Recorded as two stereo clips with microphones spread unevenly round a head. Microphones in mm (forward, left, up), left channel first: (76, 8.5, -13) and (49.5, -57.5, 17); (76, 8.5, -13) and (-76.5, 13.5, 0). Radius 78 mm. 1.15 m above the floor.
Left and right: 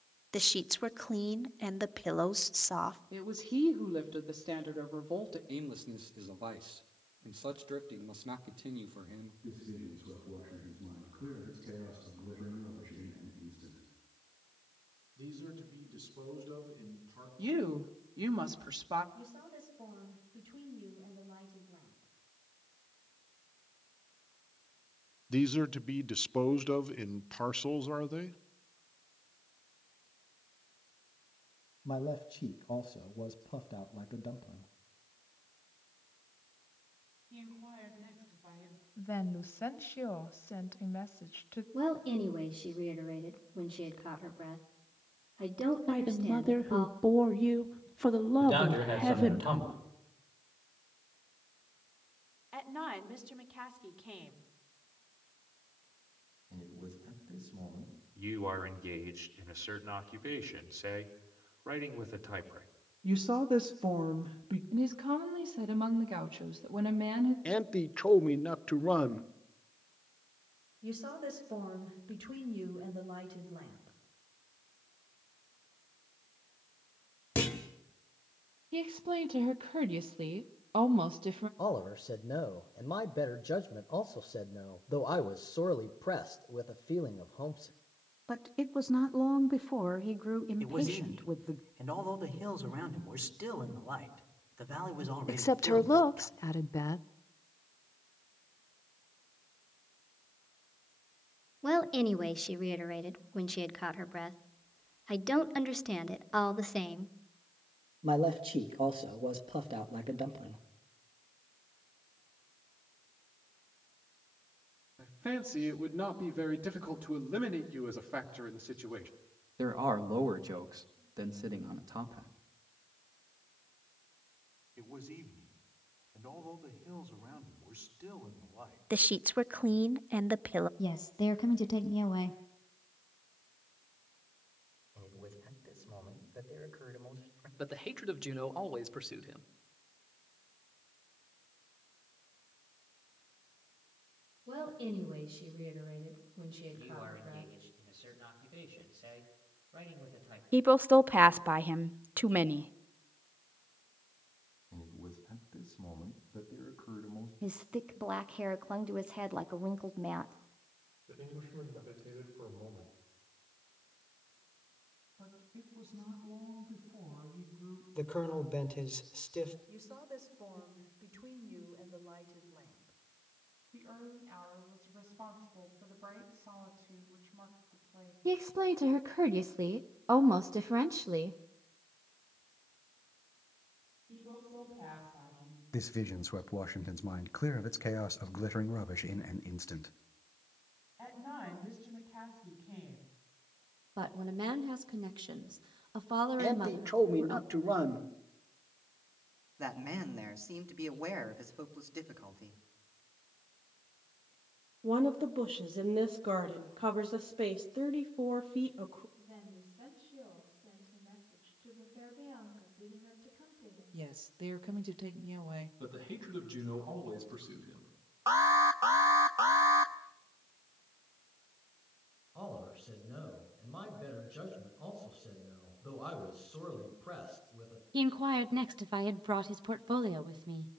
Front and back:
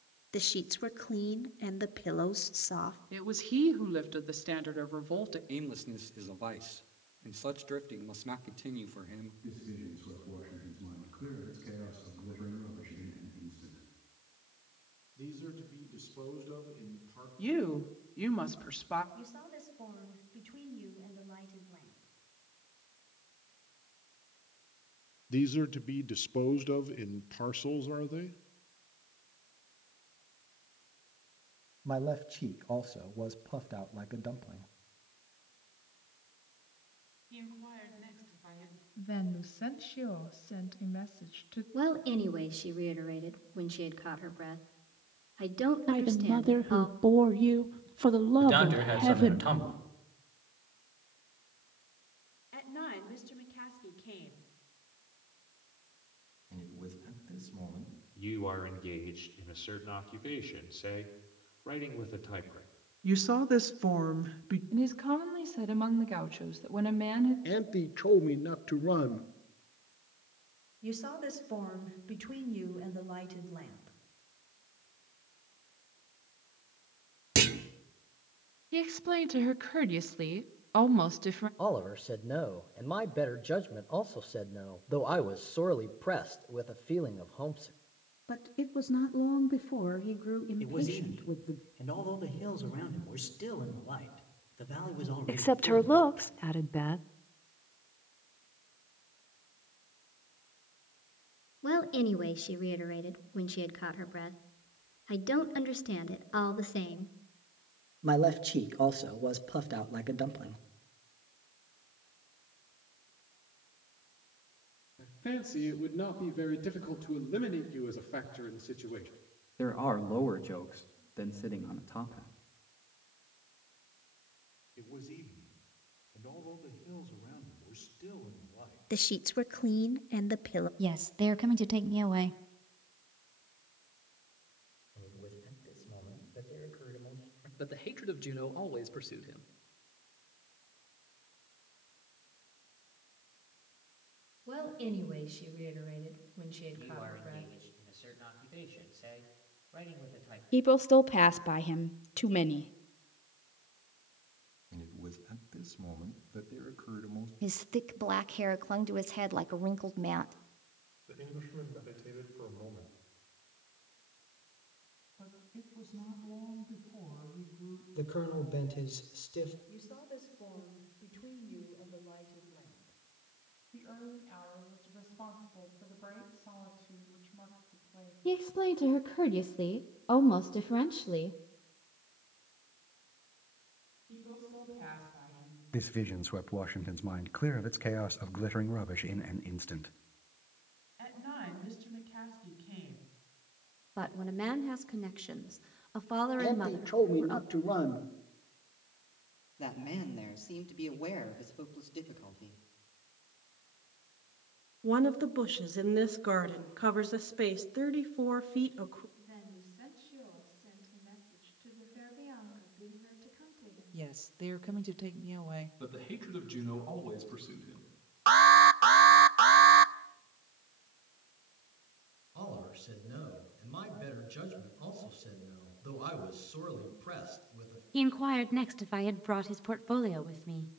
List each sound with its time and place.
0.3 s a woman speaking: 10° right, 0.8 m
3.1 s a woman speaking: straight behind, 1.5 m
5.5 s a man speaking: 135° right, 1.5 m
9.4 s a man speaking: 140° right, 8.5 m
15.2 s a man speaking: 110° right, 9.5 m
17.4 s a woman speaking: 85° right, 2.0 m
19.1 s a woman speaking: 135° right, 5.5 m
25.3 s a man speaking: 10° left, 0.6 m
31.9 s a man speaking: 110° left, 0.8 m
37.3 s a woman speaking: 165° right, 8 m
39.0 s a woman speaking: 10° left, 1.0 m
41.7 s a woman speaking: 170° right, 2.5 m
45.9 s a woman speaking: 125° left, 0.6 m
48.4 s a man speaking: 165° right, 4 m
52.5 s a woman speaking: 30° right, 2.5 m
56.5 s a man speaking: 140° right, 6 m
58.2 s a man speaking: 65° right, 3.5 m
63.0 s a woman speaking: 165° right, 1.2 m
64.7 s a woman speaking: 125° right, 1.8 m
67.5 s a man speaking: straight ahead, 0.9 m
70.8 s a woman speaking: 135° right, 4.5 m
77.3 s a clunk: 155° left, 1.3 m
78.7 s a woman speaking: 155° right, 0.8 m
81.6 s a man speaking: 80° left, 0.6 m
88.3 s a woman speaking: 15° right, 0.7 m
90.6 s a man speaking: 50° right, 4 m
95.3 s a woman speaking: 70° left, 0.5 m
101.6 s a woman speaking: 15° right, 1.1 m
108.0 s a man speaking: 155° right, 1.8 m
115.0 s a man speaking: 45° right, 2.5 m
119.6 s a man speaking: 75° right, 2 m
124.8 s a man speaking: 45° right, 4 m
128.9 s a woman speaking: 35° right, 0.5 m
130.8 s a woman speaking: 115° left, 0.9 m
134.9 s a man speaking: 50° right, 5 m
137.6 s a man speaking: 20° right, 1.3 m
144.5 s a woman speaking: 130° right, 6 m
146.7 s a man speaking: 115° right, 5.5 m
150.5 s a woman speaking: 35° right, 0.8 m
154.7 s a man speaking: 150° left, 1.7 m
157.4 s a woman speaking: 150° left, 0.6 m
161.1 s a man speaking: 150° right, 4 m
165.2 s a woman speaking: 105° right, 6 m
167.9 s a man speaking: 10° right, 4 m
169.7 s a woman speaking: 65° right, 5 m
173.7 s a woman speaking: 85° right, 5.5 m
178.2 s a woman speaking: 55° right, 0.9 m
184.1 s a woman speaking: 175° right, 7 m
185.7 s a man speaking: 70° left, 0.7 m
191.0 s a woman speaking: 170° left, 7.5 m
194.0 s a woman speaking: 95° right, 1.9 m
196.4 s a man speaking: 70° right, 2 m
199.6 s a man speaking: 55° right, 2.5 m
204.8 s a woman speaking: 165° right, 1.6 m
209.2 s a woman speaking: 155° right, 9 m
213.9 s a woman speaking: 125° right, 1.2 m
215.8 s a man speaking: 120° right, 7 m
218.3 s an alarm: 165° right, 0.7 m
222.3 s a man speaking: 160° left, 5 m
227.9 s a woman speaking: 95° right, 1.2 m